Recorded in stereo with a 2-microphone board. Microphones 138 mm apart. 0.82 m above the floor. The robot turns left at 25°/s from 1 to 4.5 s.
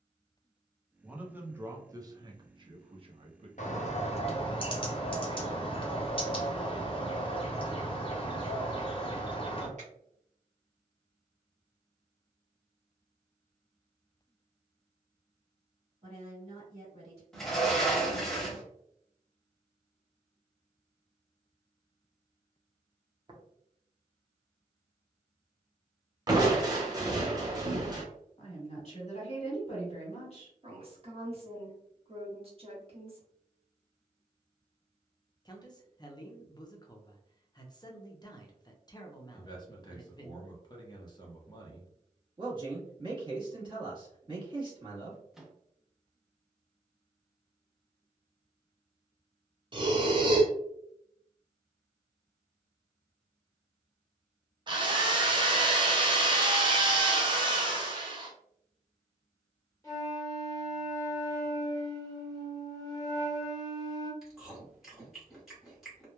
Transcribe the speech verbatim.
One of them dropped this handkerchief, which I put carefully in my pocket. But I'm not yet ready to press. I am not sure that I hate anybody very much. From Wisconsin, groaned Judkins. Countess Helene Bezukhova had suddenly died of that terrible malady. Investment takes the form of putting in a sum of money. Well, Jane, make haste and tell us. Make haste, my love.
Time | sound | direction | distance
1.0 | a man speaking | 10° right | 0.6 m
3.6 | a bird | 55° left (ahead or behind) | 0.6 m
9.8 | a finger snap | 55° right (ahead or behind) | 1.1 m
16.0 | a woman speaking | 45° right (ahead or behind) | 1.5 m
17.3 | a sliding door | 5° left (ahead or behind) | 0.8 m
23.3 | tapping | 35° right (ahead or behind) | 0.7 m
26.3 | crushing | 25° right (ahead or behind) | 0.8 m
28.4 | a woman speaking | 50° left (ahead or behind) | 1.5 m
30.6 | a woman speaking | 40° right (ahead or behind) | 1.2 m
35.5 | a man speaking | 30° left (ahead or behind) | 0.6 m
39.3 | a man speaking | 30° left (ahead or behind) | 0.7 m
42.4 | a man speaking | 30° right (ahead or behind) | 1.2 m
45.3 | a microwave | 5° right (ahead or behind) | 0.6 m
49.7 | breathing | 35° right (ahead or behind) | 0.7 m
54.7 | a drill | 35° right (ahead or behind) | 0.8 m
59.8 | a flute | 25° left (ahead or behind) | 1.3 m
64.2 | chewing | 5° right (ahead or behind) | 1.4 m